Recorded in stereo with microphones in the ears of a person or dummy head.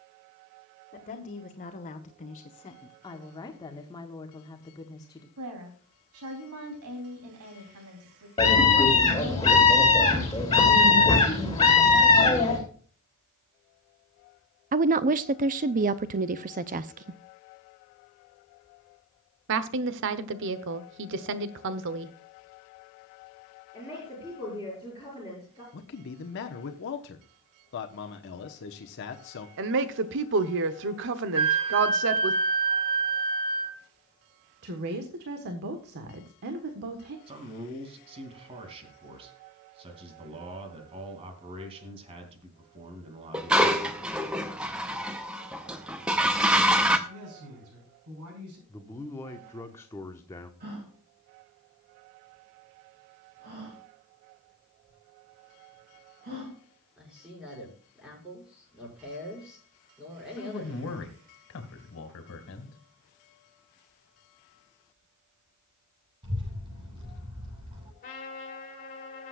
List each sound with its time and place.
0.9 s a woman speaking: 40° left (ahead or behind), 2 m; by 2.9 s 25° left (ahead or behind), 1.1 m
3.0 s a woman speaking: 25° left (ahead or behind), 1.5 m
5.4 s a woman speaking: 85° right, 3.5 m
8.4 s a scream: 20° left (ahead or behind), 2.5 m
14.7 s a woman speaking: 35° right (ahead or behind), 0.6 m
19.5 s a woman speaking: 65° right (ahead or behind), 1.0 m
23.7 s a woman speaking: 10° right (ahead or behind), 6.5 m
25.7 s a man speaking: 60° left (ahead or behind), 1.1 m
29.6 s a woman speaking: 65° right (ahead or behind), 1.0 m
31.4 s a flute: 25° right (ahead or behind), 1.1 m
34.6 s a woman speaking: 55° right (ahead or behind), 1.4 m
37.3 s a man speaking: 30° right (ahead or behind), 3 m
43.3 s dishes clattering: 10° right (ahead or behind), 0.8 m
47.1 s a man speaking: 85° right, 5.5 m
48.7 s a man speaking: 15° left (ahead or behind), 1.2 m
50.6 s a gasp: 45° right (ahead or behind), 8 m
57.0 s a man speaking: 10° right (ahead or behind), 6 m
60.4 s a man speaking: 65° left (ahead or behind), 2.5 m
66.2 s a child speaking: 30° right (ahead or behind), 8 m
68.0 s a trumpet: 40° left (ahead or behind), 3 m